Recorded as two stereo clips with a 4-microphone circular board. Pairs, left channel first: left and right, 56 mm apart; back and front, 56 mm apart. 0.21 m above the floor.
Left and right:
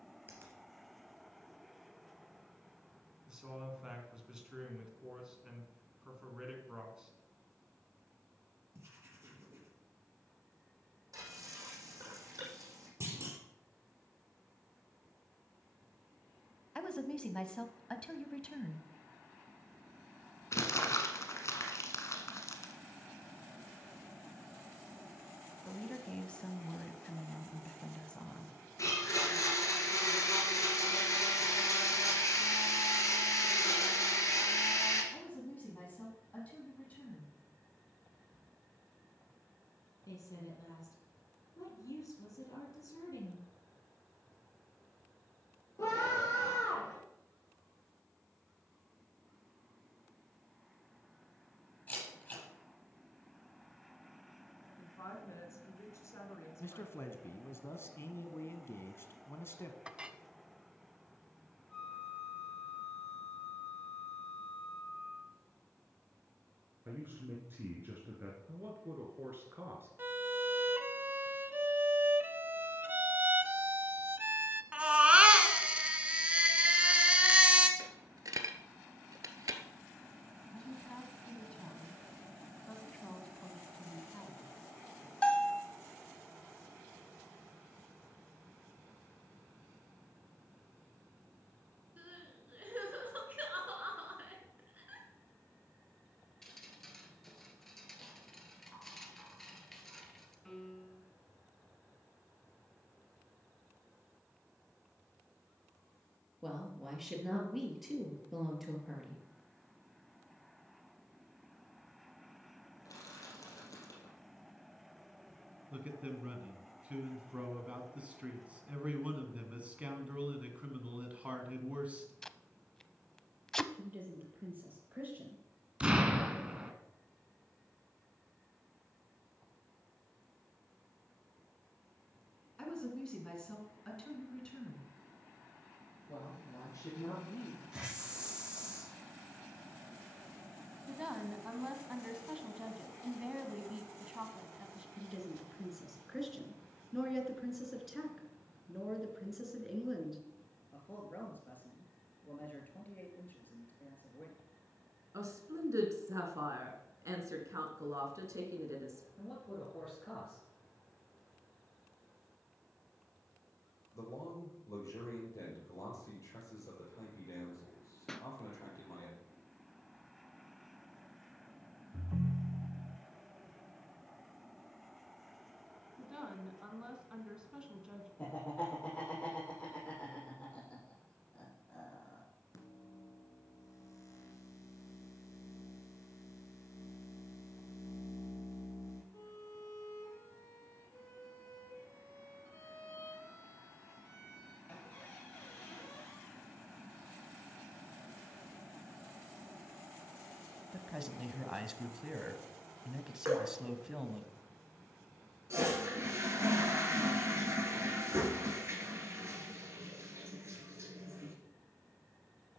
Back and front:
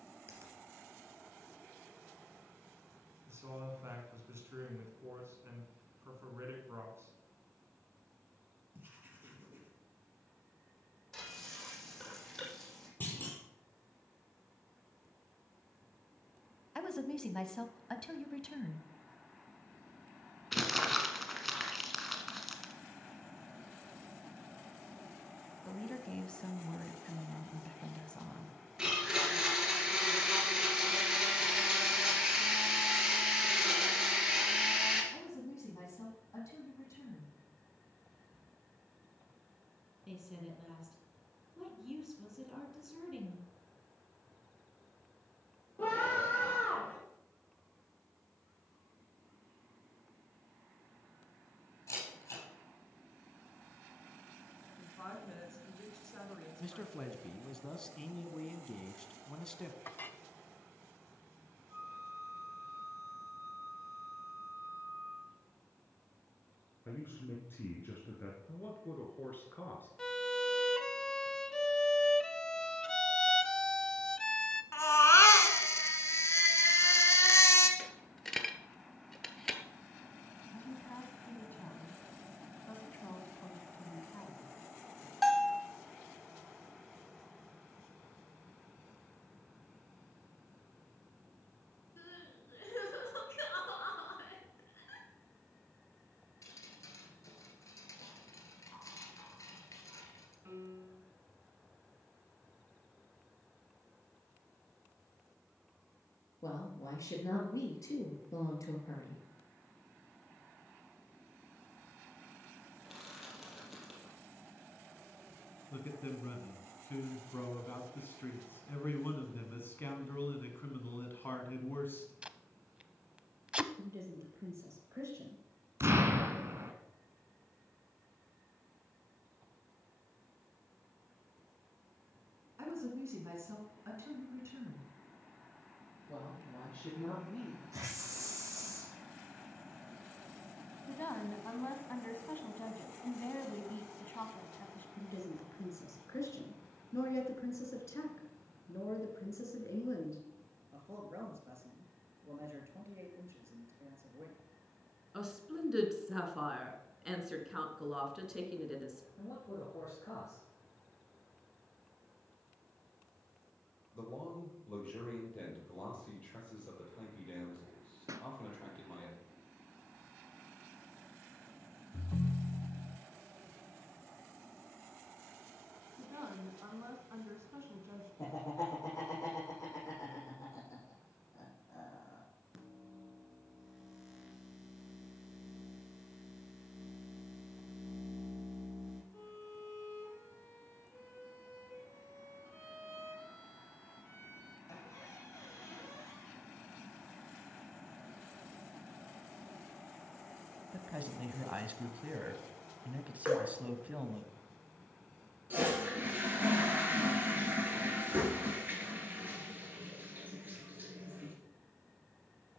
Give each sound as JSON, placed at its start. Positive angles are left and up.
{"t": 0.3, "sound": "a finger snap", "azimuth_deg": -40, "distance_m": 3.0}
{"t": 3.3, "sound": "a man speaking", "azimuth_deg": -15, "distance_m": 2.5}
{"t": 8.7, "sound": "writing", "azimuth_deg": -50, "distance_m": 5.0}
{"t": 11.1, "sound": "frying", "azimuth_deg": -95, "distance_m": 6.5}
{"t": 13.0, "sound": "a clunk", "azimuth_deg": -125, "distance_m": 4.5}
{"t": 16.8, "sound": "a woman speaking", "azimuth_deg": 125, "distance_m": 1.0}
{"t": 20.5, "sound": "crumpling", "azimuth_deg": 90, "distance_m": 1.6}
{"t": 25.6, "sound": "a woman speaking", "azimuth_deg": 135, "distance_m": 1.1}
{"t": 28.8, "sound": "a blender", "azimuth_deg": 75, "distance_m": 4.0}
{"t": 35.1, "sound": "a woman speaking", "azimuth_deg": 155, "distance_m": 7.5}
{"t": 38.1, "sound": "whispering", "azimuth_deg": -90, "distance_m": 6.0}
{"t": 40.1, "sound": "a woman speaking", "azimuth_deg": 85, "distance_m": 6.0}
{"t": 45.8, "sound": "a scream", "azimuth_deg": 125, "distance_m": 5.5}
{"t": 51.9, "sound": "a camera shutter", "azimuth_deg": 150, "distance_m": 7.5}
{"t": 54.8, "sound": "a woman speaking", "azimuth_deg": 100, "distance_m": 2.5}
{"t": 56.6, "sound": "a man speaking", "azimuth_deg": 105, "distance_m": 1.4}
{"t": 59.9, "sound": "a clink", "azimuth_deg": -155, "distance_m": 0.7}
{"t": 61.7, "sound": "a flute", "azimuth_deg": 20, "distance_m": 3.5}
{"t": 66.8, "sound": "a man speaking", "azimuth_deg": -135, "distance_m": 3.0}
{"t": 68.5, "sound": "a man speaking", "azimuth_deg": -130, "distance_m": 2.5}
{"t": 70.0, "sound": "a violin", "azimuth_deg": -110, "distance_m": 0.6}
{"t": 74.7, "sound": "a baby crying", "azimuth_deg": -155, "distance_m": 1.5}
{"t": 77.8, "sound": "a dropped coin", "azimuth_deg": -95, "distance_m": 1.2}
{"t": 80.5, "sound": "a woman speaking", "azimuth_deg": 155, "distance_m": 1.8}
{"t": 85.2, "sound": "a bell", "azimuth_deg": 85, "distance_m": 1.6}
{"t": 92.0, "sound": "crying", "azimuth_deg": -145, "distance_m": 3.0}
{"t": 96.4, "sound": "dripping", "azimuth_deg": 175, "distance_m": 2.5}
{"t": 100.5, "sound": "a piano", "azimuth_deg": 10, "distance_m": 2.5}
{"t": 106.4, "sound": "a woman speaking", "azimuth_deg": -175, "distance_m": 4.0}
{"t": 112.8, "sound": "crushing", "azimuth_deg": 85, "distance_m": 4.0}
{"t": 115.7, "sound": "a man speaking", "azimuth_deg": -150, "distance_m": 2.0}
{"t": 122.2, "sound": "tape being pulled", "azimuth_deg": 25, "distance_m": 0.6}
{"t": 123.8, "sound": "a woman speaking", "azimuth_deg": -35, "distance_m": 5.5}
{"t": 125.8, "sound": "an explosion", "azimuth_deg": -20, "distance_m": 1.7}
{"t": 132.6, "sound": "a woman speaking", "azimuth_deg": 15, "distance_m": 2.5}
{"t": 136.1, "sound": "a woman speaking", "azimuth_deg": 115, "distance_m": 6.0}
{"t": 137.7, "sound": "a hiss", "azimuth_deg": -15, "distance_m": 4.0}
{"t": 140.9, "sound": "a woman speaking", "azimuth_deg": -150, "distance_m": 1.4}
{"t": 145.0, "sound": "a woman speaking", "azimuth_deg": -175, "distance_m": 3.0}
{"t": 150.7, "sound": "a man speaking", "azimuth_deg": 35, "distance_m": 3.0}
{"t": 155.1, "sound": "a woman speaking", "azimuth_deg": -80, "distance_m": 2.5}
{"t": 159.2, "sound": "a man speaking", "azimuth_deg": 160, "distance_m": 4.0}
{"t": 163.9, "sound": "a man speaking", "azimuth_deg": 115, "distance_m": 6.5}
{"t": 168.1, "sound": "a pop", "azimuth_deg": 10, "distance_m": 0.7}
{"t": 171.9, "sound": "a ringtone", "azimuth_deg": -135, "distance_m": 0.6}
{"t": 176.0, "sound": "a woman speaking", "azimuth_deg": -15, "distance_m": 2.5}
{"t": 178.2, "sound": "laughter", "azimuth_deg": 155, "distance_m": 7.0}
{"t": 182.5, "sound": "a microwave", "azimuth_deg": 80, "distance_m": 2.5}
{"t": 189.1, "sound": "a violin", "azimuth_deg": 130, "distance_m": 6.5}
{"t": 194.7, "sound": "a squeak", "azimuth_deg": 150, "distance_m": 5.5}
{"t": 200.7, "sound": "a man speaking", "azimuth_deg": -20, "distance_m": 1.3}
{"t": 203.2, "sound": "dripping", "azimuth_deg": -65, "distance_m": 4.0}
{"t": 205.5, "sound": "a toilet flushing", "azimuth_deg": -55, "distance_m": 3.0}